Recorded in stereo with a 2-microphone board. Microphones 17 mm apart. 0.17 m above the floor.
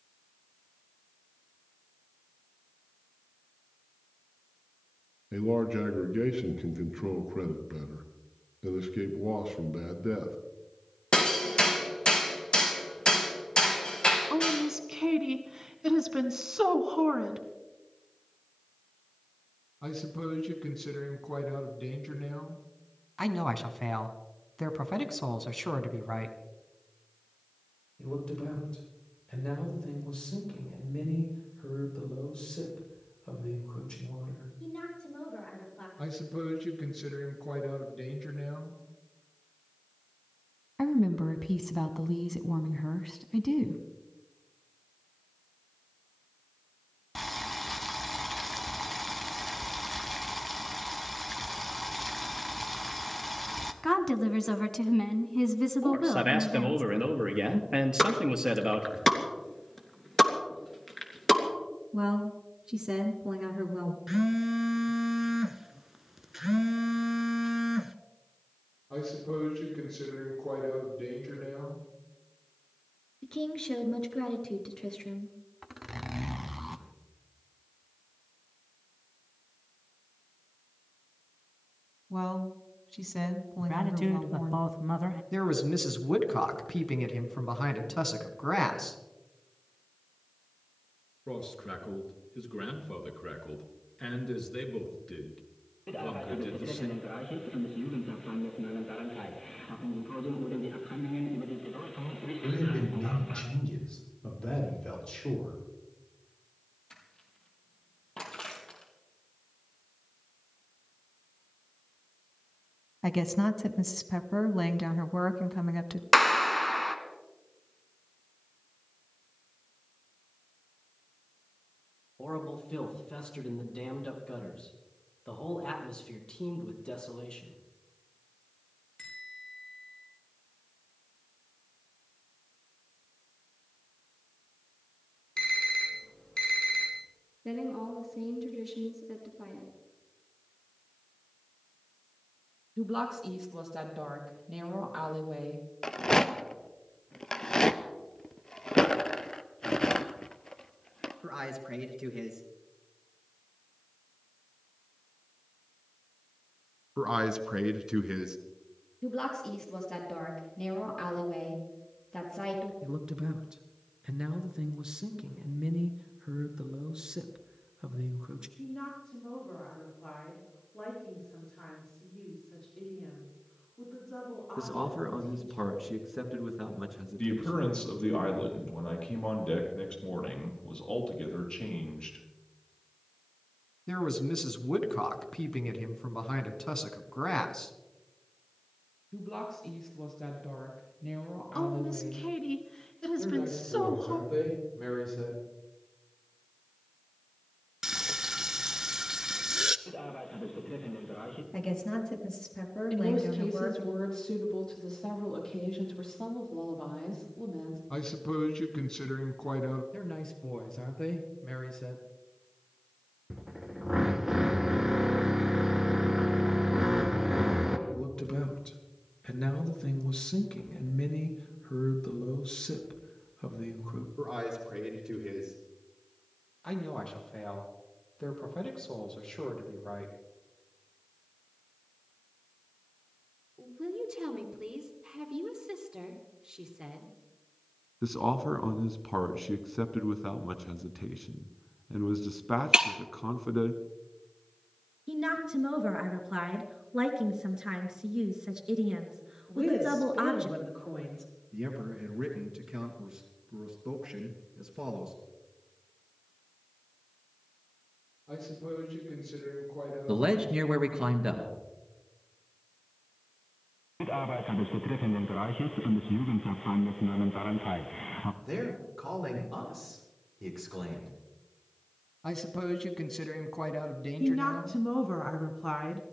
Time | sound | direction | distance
5.3 | a man speaking | 25° right (ahead or behind) | 2 m
11.1 | hammering | 80° left | 5.5 m
14.3 | a woman speaking | 35° right (ahead or behind) | 1.7 m
19.8 | a man speaking | 20° left (ahead or behind) | 2.0 m
23.2 | a man speaking | 10° left (ahead or behind) | 1.3 m
28.0 | a man speaking | 70° left (ahead or behind) | 10 m
34.6 | a woman speaking | 75° left (ahead or behind) | 7 m
36.0 | a man speaking | 15° left (ahead or behind) | 2.5 m
40.8 | a woman speaking | 5° left (ahead or behind) | 1.0 m
47.1 | boiling | 5° left (ahead or behind) | 1.1 m
53.8 | a woman speaking | 15° left (ahead or behind) | 1.4 m
55.8 | a man speaking | 50° right (ahead or behind) | 2.5 m
58.0 | a pop | 10° left (ahead or behind) | 3 m
61.9 | a woman speaking | 50° right (ahead or behind) | 1.7 m
64.1 | a phone buzzing | 20° right (ahead or behind) | 0.8 m
68.9 | a man speaking | 25° left (ahead or behind) | 8.5 m
73.2 | a woman speaking | 45° left (ahead or behind) | 2.5 m
75.6 | a zipper | 15° right (ahead or behind) | 1.3 m
82.1 | a woman speaking | 5° left (ahead or behind) | 1.5 m
83.6 | a man speaking | 20° right (ahead or behind) | 1.0 m
85.3 | a man speaking | 15° left (ahead or behind) | 1.8 m
91.3 | a man speaking | 35° left (ahead or behind) | 3 m
95.9 | a man speaking | 25° left (ahead or behind) | 4 m
102.4 | a man speaking | 75° left (ahead or behind) | 7 m
106.9 | crushing | 55° left (ahead or behind) | 4.5 m
113.0 | a woman speaking | 5° left (ahead or behind) | 1.0 m
116.1 | a clap | 5° left (ahead or behind) | 1.4 m
122.2 | a man speaking | 75° left (ahead or behind) | 4 m
129.0 | a bell | 75° left (ahead or behind) | 7.5 m
135.4 | an alarm | 70° left (ahead or behind) | 7.5 m
137.4 | a woman speaking | 10° right (ahead or behind) | 3.5 m
142.8 | a woman speaking | 20° right (ahead or behind) | 5 m
145.8 | a rattle | 40° left (ahead or behind) | 0.8 m
151.2 | a man speaking | 40° right (ahead or behind) | 2.5 m
157.0 | a man speaking | 45° right (ahead or behind) | 1.5 m
159.0 | a woman speaking | 40° left (ahead or behind) | 4.5 m
162.8 | a man speaking | 60° right (ahead or behind) | 2 m
168.6 | a woman speaking | 50° left (ahead or behind) | 8.5 m
174.6 | a man speaking | 5° right (ahead or behind) | 2.5 m
177.2 | a man speaking | 70° left (ahead or behind) | 5 m
183.9 | a man speaking | 35° left (ahead or behind) | 1.7 m
189.1 | a woman speaking | 20° left (ahead or behind) | 3.5 m
191.6 | a woman speaking | 45° left (ahead or behind) | 2 m
193.2 | a man speaking | 20° left (ahead or behind) | 7 m
197.8 | frying | 40° right (ahead or behind) | 0.6 m
199.9 | a man speaking | 35° left (ahead or behind) | 4.5 m
201.5 | a woman speaking | 50° left (ahead or behind) | 4 m
202.9 | a woman speaking | 45° left (ahead or behind) | 6 m
207.9 | a man speaking | 35° left (ahead or behind) | 1.3 m
209.9 | a man speaking | 40° left (ahead or behind) | 3 m
213.3 | a drill | 25° right (ahead or behind) | 1.6 m
217.9 | a man speaking | 55° left (ahead or behind) | 3 m
224.2 | a man speaking | 35° right (ahead or behind) | 3.5 m
226.6 | a man speaking | 45° left (ahead or behind) | 4.5 m
233.6 | a woman speaking | 55° right (ahead or behind) | 3 m
238.0 | a man speaking | centre (ahead or behind) | 1.4 m
242.7 | breaking glass | 60° right (ahead or behind) | 1.7 m
245.1 | a woman speaking | 45° right (ahead or behind) | 3 m
249.5 | a woman speaking | 20° left (ahead or behind) | 6 m
251.5 | a man speaking | 45° right (ahead or behind) | 2.5 m
258.3 | a man speaking | 20° left (ahead or behind) | 8.5 m
260.1 | a man speaking | 55° right (ahead or behind) | 2.5 m
264.0 | a man speaking | 20° left (ahead or behind) | 1.0 m
268.4 | a man speaking | 10° left (ahead or behind) | 8 m
272.2 | a man speaking | 20° left (ahead or behind) | 1.2 m
274.2 | a woman speaking | 20° left (ahead or behind) | 1.3 m